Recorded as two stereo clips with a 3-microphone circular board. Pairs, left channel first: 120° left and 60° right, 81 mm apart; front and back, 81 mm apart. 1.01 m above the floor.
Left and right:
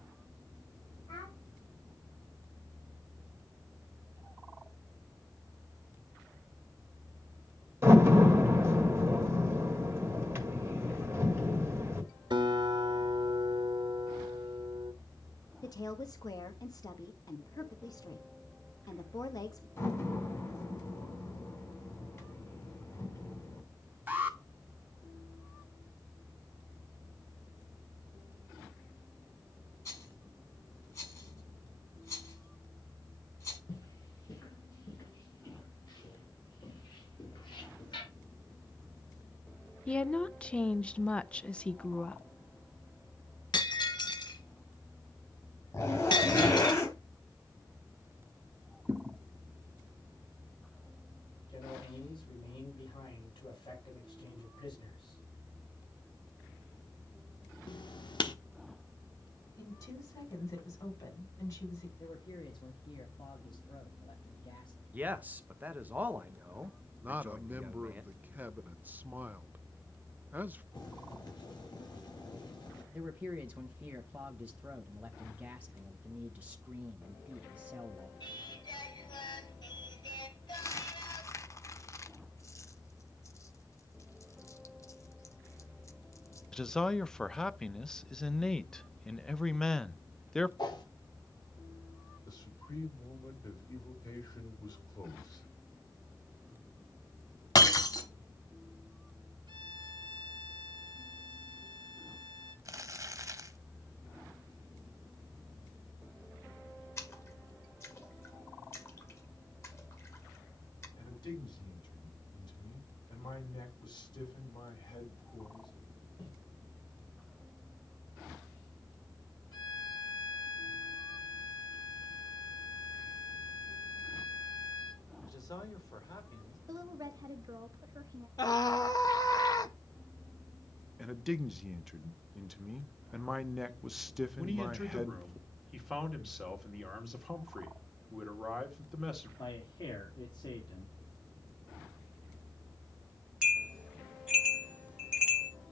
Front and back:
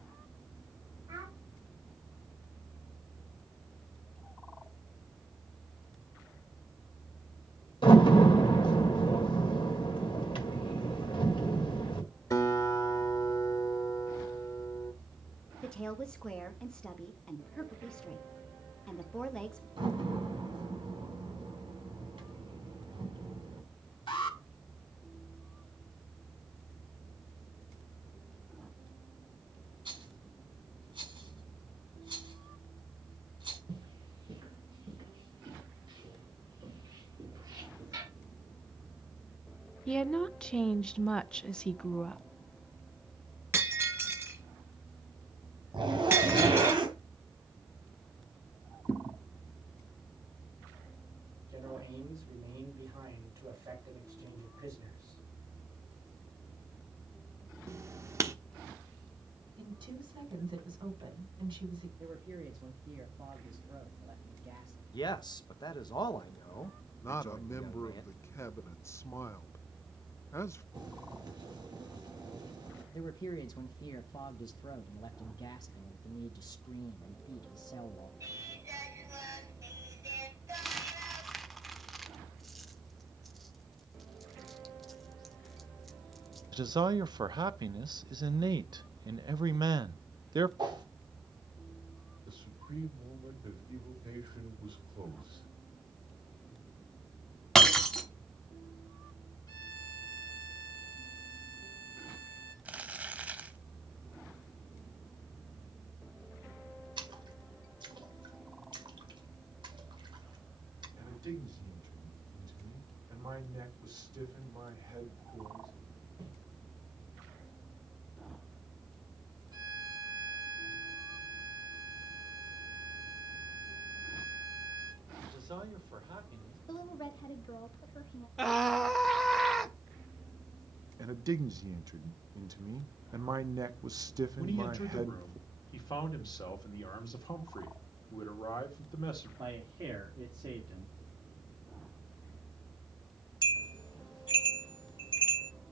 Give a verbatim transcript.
The tail was square and stubby and perfectly straight, and the four legs... He had not changed much as he grew up. General Ames remained behind to effect an exchange of prisoners. In two seconds it was open, and she was... There were periods when fear clogged his throat and left him gasping. Yes, but that is all I know. Not a member of the cabinet smiled. As There were periods when fear clogged his throat and left him gasping with the need to scream and beat the cell wall. The desire for happiness is innate in every man. Therefore, the supreme moment of evocation was close. Dignity into me, and my neck was stiff and my head poised. The desire for happiness. The little red-headed girl put her hand. Ah! And a dignity entered into me, and my neck was stiff and my head. When he entered the room, he found himself in the arms of Humphrey, who had arrived with the message. By a hair, it saved him.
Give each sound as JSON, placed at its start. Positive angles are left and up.
{"t": 1.1, "sound": "a child speaking", "azimuth_deg": 145, "distance_m": 4.0}
{"t": 7.8, "sound": "a door slam", "azimuth_deg": 0, "distance_m": 1.8}
{"t": 12.3, "sound": "a guitar", "azimuth_deg": -40, "distance_m": 1.4}
{"t": 15.6, "sound": "a woman speaking", "azimuth_deg": 80, "distance_m": 1.1}
{"t": 19.8, "sound": "a door slam", "azimuth_deg": 175, "distance_m": 2.5}
{"t": 24.1, "sound": "an alarm", "azimuth_deg": 10, "distance_m": 2.0}
{"t": 29.9, "sound": "a rattle", "azimuth_deg": 165, "distance_m": 4.0}
{"t": 33.7, "sound": "footsteps", "azimuth_deg": 170, "distance_m": 6.5}
{"t": 39.9, "sound": "a woman speaking", "azimuth_deg": 65, "distance_m": 0.5}
{"t": 43.5, "sound": "breaking glass", "azimuth_deg": 125, "distance_m": 2.0}
{"t": 45.7, "sound": "a zipper", "azimuth_deg": 170, "distance_m": 3.0}
{"t": 48.9, "sound": "a thud", "azimuth_deg": -50, "distance_m": 1.1}
{"t": 51.5, "sound": "a man speaking", "azimuth_deg": 135, "distance_m": 4.5}
{"t": 57.7, "sound": "writing", "azimuth_deg": 130, "distance_m": 1.1}
{"t": 59.6, "sound": "a woman speaking", "azimuth_deg": 165, "distance_m": 5.0}
{"t": 62.0, "sound": "a man speaking", "azimuth_deg": 140, "distance_m": 2.5}
{"t": 64.9, "sound": "a man speaking", "azimuth_deg": 10, "distance_m": 1.0}
{"t": 67.0, "sound": "a man speaking", "azimuth_deg": -5, "distance_m": 0.6}
{"t": 70.7, "sound": "boiling", "azimuth_deg": 150, "distance_m": 4.5}
{"t": 72.9, "sound": "a man speaking", "azimuth_deg": 10, "distance_m": 1.2}
{"t": 78.2, "sound": "singing", "azimuth_deg": 135, "distance_m": 1.7}
{"t": 80.5, "sound": "a dropped coin", "azimuth_deg": 90, "distance_m": 0.8}
{"t": 86.5, "sound": "a man speaking", "azimuth_deg": -160, "distance_m": 0.5}
{"t": 90.6, "sound": "a whoosh", "azimuth_deg": 150, "distance_m": 3.0}
{"t": 92.3, "sound": "a man speaking", "azimuth_deg": 160, "distance_m": 3.0}
{"t": 97.5, "sound": "breaking glass", "azimuth_deg": 85, "distance_m": 1.9}
{"t": 99.5, "sound": "a violin", "azimuth_deg": -35, "distance_m": 1.8}
{"t": 102.7, "sound": "crumpling", "azimuth_deg": -105, "distance_m": 0.9}
{"t": 107.0, "sound": "a splash", "azimuth_deg": 175, "distance_m": 1.9}
{"t": 111.0, "sound": "a man speaking", "azimuth_deg": 150, "distance_m": 4.0}
{"t": 116.2, "sound": "footsteps", "azimuth_deg": 150, "distance_m": 7.0}
{"t": 119.5, "sound": "a violin", "azimuth_deg": 150, "distance_m": 3.0}
{"t": 125.3, "sound": "a man speaking", "azimuth_deg": 160, "distance_m": 2.5}
{"t": 126.7, "sound": "a woman speaking", "azimuth_deg": -20, "distance_m": 1.4}
{"t": 128.4, "sound": "a scream", "azimuth_deg": 85, "distance_m": 1.3}
{"t": 131.0, "sound": "a man speaking", "azimuth_deg": -145, "distance_m": 0.6}
{"t": 134.4, "sound": "a man speaking", "azimuth_deg": 25, "distance_m": 2.0}
{"t": 139.4, "sound": "a man speaking", "azimuth_deg": 150, "distance_m": 2.5}
{"t": 143.4, "sound": "a bell", "azimuth_deg": 20, "distance_m": 2.0}